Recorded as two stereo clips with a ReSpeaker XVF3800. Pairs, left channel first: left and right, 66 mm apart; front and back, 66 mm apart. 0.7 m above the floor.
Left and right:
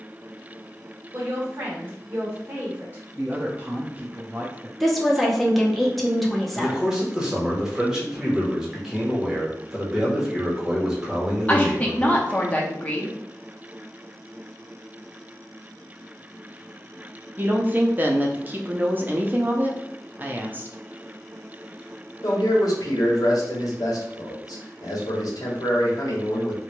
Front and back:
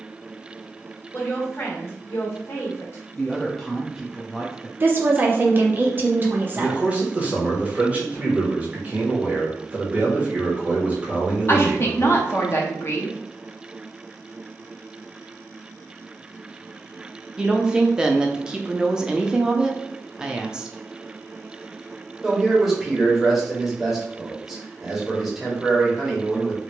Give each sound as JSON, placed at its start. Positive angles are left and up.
{"t": 1.1, "sound": "a woman speaking", "azimuth_deg": -35, "distance_m": 1.5}
{"t": 3.2, "sound": "a woman speaking", "azimuth_deg": -75, "distance_m": 0.5}
{"t": 4.8, "sound": "a woman speaking", "azimuth_deg": 180, "distance_m": 0.7}
{"t": 6.5, "sound": "a man speaking", "azimuth_deg": -160, "distance_m": 1.0}
{"t": 11.5, "sound": "a woman speaking", "azimuth_deg": 30, "distance_m": 0.8}
{"t": 17.4, "sound": "a woman speaking", "azimuth_deg": -110, "distance_m": 0.5}
{"t": 22.2, "sound": "a man speaking", "azimuth_deg": 95, "distance_m": 1.1}